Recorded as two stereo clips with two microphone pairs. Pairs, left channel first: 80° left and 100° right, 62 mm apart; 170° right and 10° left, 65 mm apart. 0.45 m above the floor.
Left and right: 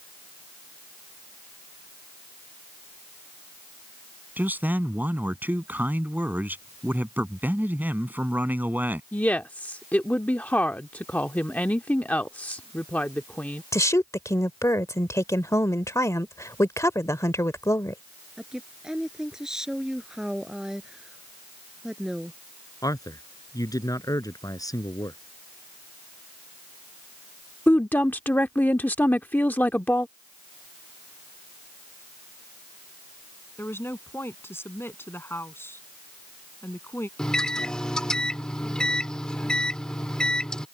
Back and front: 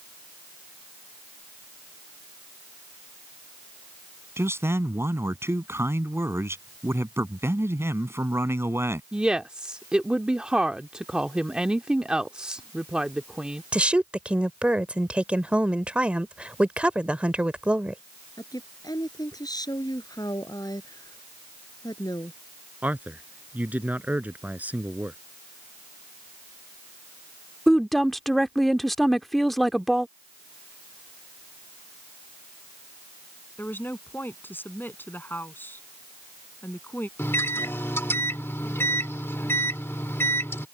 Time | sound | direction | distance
4.4 | a man speaking | 40° right | ?
9.1 | a woman speaking | 65° left | ?
13.7 | a woman speaking | 75° left | ?
18.4 | a woman speaking | straight behind | ?
22.8 | a man speaking | 70° left | ?
27.7 | a woman speaking | 100° left | ?
33.6 | a woman speaking | 130° left | ?
37.2 | a microwave | 150° left | ?